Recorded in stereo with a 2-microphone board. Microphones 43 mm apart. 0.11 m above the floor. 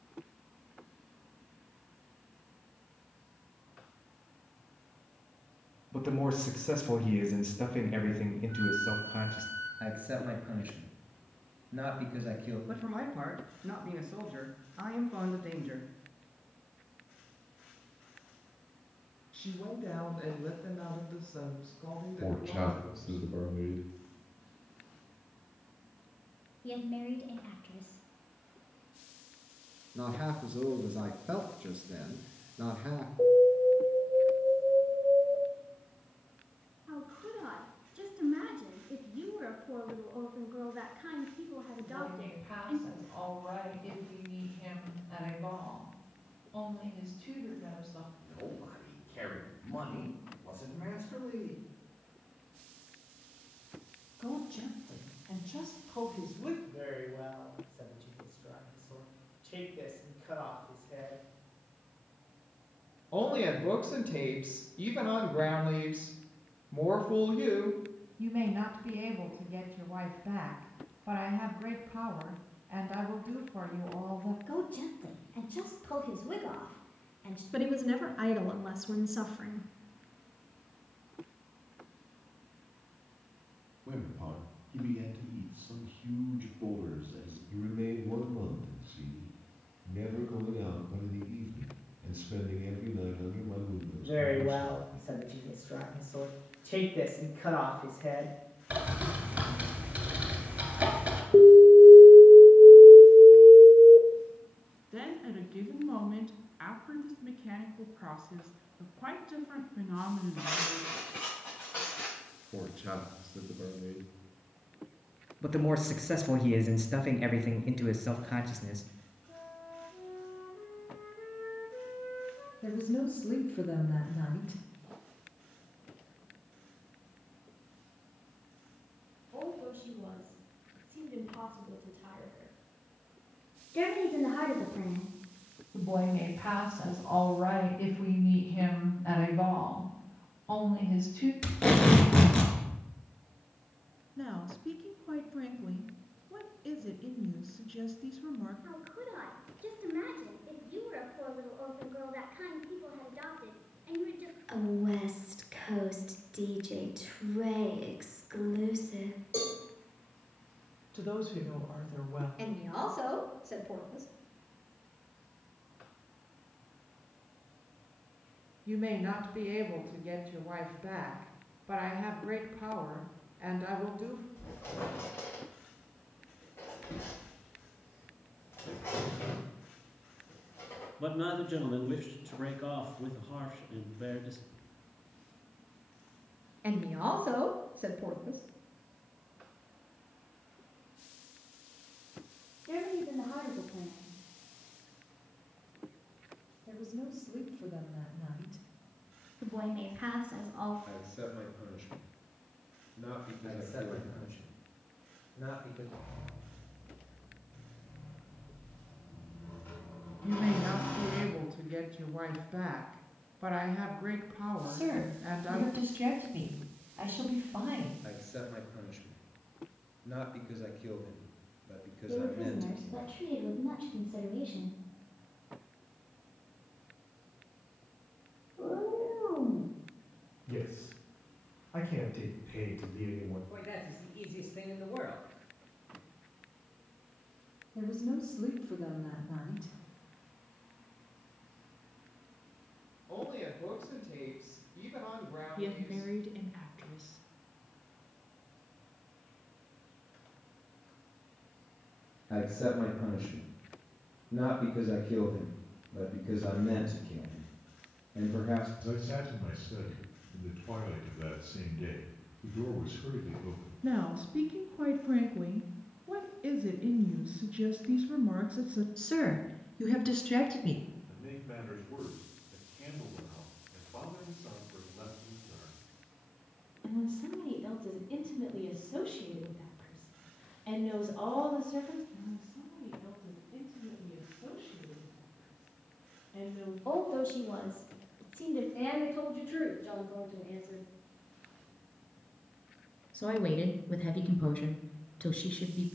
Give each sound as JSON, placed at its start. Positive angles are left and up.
{"t": 5.9, "sound": "a man speaking", "side_deg": 25, "distance_m": 2.0}
{"t": 8.5, "sound": "a flute", "side_deg": -50, "distance_m": 1.8}
{"t": 9.8, "sound": "a man speaking", "side_deg": -40, "distance_m": 1.8}
{"t": 12.7, "sound": "a man speaking", "side_deg": -20, "distance_m": 1.2}
{"t": 19.3, "sound": "a woman speaking", "side_deg": 25, "distance_m": 1.6}
{"t": 22.2, "sound": "a man speaking", "side_deg": -5, "distance_m": 1.9}
{"t": 26.6, "sound": "a woman speaking", "side_deg": 45, "distance_m": 2.0}
{"t": 29.9, "sound": "a man speaking", "side_deg": -30, "distance_m": 1.2}
{"t": 33.2, "sound": "an alarm", "side_deg": 45, "distance_m": 5.5}
{"t": 36.9, "sound": "a woman speaking", "side_deg": -25, "distance_m": 1.6}
{"t": 41.8, "sound": "a woman speaking", "side_deg": 15, "distance_m": 3.5}
{"t": 48.2, "sound": "a man speaking", "side_deg": 60, "distance_m": 5.5}
{"t": 54.2, "sound": "a woman speaking", "side_deg": 20, "distance_m": 3.0}
{"t": 56.7, "sound": "a man speaking", "side_deg": 20, "distance_m": 4.0}
{"t": 63.1, "sound": "a woman speaking", "side_deg": 35, "distance_m": 2.5}
{"t": 68.2, "sound": "a woman speaking", "side_deg": -45, "distance_m": 1.7}
{"t": 74.5, "sound": "a woman speaking", "side_deg": 40, "distance_m": 2.0}
{"t": 77.5, "sound": "a woman speaking", "side_deg": -5, "distance_m": 1.1}
{"t": 83.9, "sound": "a man speaking", "side_deg": -35, "distance_m": 1.5}
{"t": 87.5, "sound": "a man speaking", "side_deg": -35, "distance_m": 2.0}
{"t": 94.0, "sound": "a man speaking", "side_deg": 50, "distance_m": 5.5}
{"t": 98.7, "sound": "a bird", "side_deg": -35, "distance_m": 2.0}
{"t": 101.3, "sound": "an alarm", "side_deg": -5, "distance_m": 1.1}
{"t": 104.9, "sound": "a woman speaking", "side_deg": -20, "distance_m": 1.1}
{"t": 110.4, "sound": "cutlery clinking", "side_deg": 45, "distance_m": 5.0}
{"t": 112.5, "sound": "a man speaking", "side_deg": -10, "distance_m": 1.4}
{"t": 115.4, "sound": "a man speaking", "side_deg": 0, "distance_m": 1.3}
{"t": 119.3, "sound": "a flute", "side_deg": 70, "distance_m": 3.0}
{"t": 122.6, "sound": "a woman speaking", "side_deg": 45, "distance_m": 2.5}
{"t": 129.3, "sound": "a woman speaking", "side_deg": -50, "distance_m": 2.0}
{"t": 133.7, "sound": "a woman speaking", "side_deg": 40, "distance_m": 1.8}
{"t": 135.7, "sound": "a woman speaking", "side_deg": 60, "distance_m": 3.5}
{"t": 141.4, "sound": "tape being pulled", "side_deg": 25, "distance_m": 2.0}
{"t": 144.2, "sound": "a woman speaking", "side_deg": 5, "distance_m": 1.1}
{"t": 148.6, "sound": "a woman speaking", "side_deg": -40, "distance_m": 1.7}
{"t": 154.5, "sound": "a woman speaking", "side_deg": -15, "distance_m": 1.7}
{"t": 159.3, "sound": "a cowbell", "side_deg": 65, "distance_m": 5.0}
{"t": 160.9, "sound": "a woman speaking", "side_deg": 35, "distance_m": 3.0}
{"t": 162.4, "sound": "a woman speaking", "side_deg": 5, "distance_m": 2.0}
{"t": 168.7, "sound": "a woman speaking", "side_deg": -40, "distance_m": 1.7}
{"t": 174.4, "sound": "a squeak", "side_deg": 70, "distance_m": 3.5}
{"t": 181.0, "sound": "a man speaking", "side_deg": 0, "distance_m": 1.5}
{"t": 184.5, "sound": "whispering", "side_deg": 40, "distance_m": 1.4}
{"t": 186.6, "sound": "a woman speaking", "side_deg": -40, "distance_m": 1.3}
{"t": 192.7, "sound": "a woman speaking", "side_deg": 60, "distance_m": 3.0}
{"t": 196.7, "sound": "a woman speaking", "side_deg": 5, "distance_m": 2.5}
{"t": 199.4, "sound": "a woman speaking", "side_deg": -30, "distance_m": 1.6}
{"t": 200.9, "sound": "a man speaking", "side_deg": 5, "distance_m": 2.0}
{"t": 203.4, "sound": "a man speaking", "side_deg": 75, "distance_m": 4.0}
{"t": 205.9, "sound": "a sliding door", "side_deg": 55, "distance_m": 2.0}
{"t": 210.2, "sound": "a woman speaking", "side_deg": -25, "distance_m": 1.3}
{"t": 214.7, "sound": "a woman speaking", "side_deg": -50, "distance_m": 1.9}
{"t": 218.0, "sound": "a man speaking", "side_deg": 5, "distance_m": 2.0}
{"t": 222.1, "sound": "a woman speaking", "side_deg": 40, "distance_m": 3.5}
{"t": 228.6, "sound": "a cat meowing", "side_deg": 40, "distance_m": 4.5}
{"t": 230.5, "sound": "a man speaking", "side_deg": 60, "distance_m": 3.5}
{"t": 233.5, "sound": "a man speaking", "side_deg": 55, "distance_m": 2.0}
{"t": 237.8, "sound": "a woman speaking", "side_deg": 45, "distance_m": 3.0}
{"t": 243.1, "sound": "a woman speaking", "side_deg": 50, "distance_m": 4.0}
{"t": 245.6, "sound": "a woman speaking", "side_deg": 0, "distance_m": 1.3}
{"t": 252.3, "sound": "a man speaking", "side_deg": 15, "distance_m": 5.0}
{"t": 258.8, "sound": "a man speaking", "side_deg": 40, "distance_m": 2.5}
{"t": 263.8, "sound": "a woman speaking", "side_deg": -35, "distance_m": 1.3}
{"t": 269.0, "sound": "a woman speaking", "side_deg": 20, "distance_m": 1.1}
{"t": 271.1, "sound": "a man speaking", "side_deg": 60, "distance_m": 5.0}
{"t": 276.8, "sound": "a woman speaking", "side_deg": 25, "distance_m": 3.0}
{"t": 282.1, "sound": "a woman speaking", "side_deg": 40, "distance_m": 4.0}
{"t": 286.9, "sound": "a woman speaking", "side_deg": 50, "distance_m": 3.0}
{"t": 288.7, "sound": "a woman speaking", "side_deg": 50, "distance_m": 5.0}
{"t": 293.1, "sound": "a woman speaking", "side_deg": 30, "distance_m": 1.3}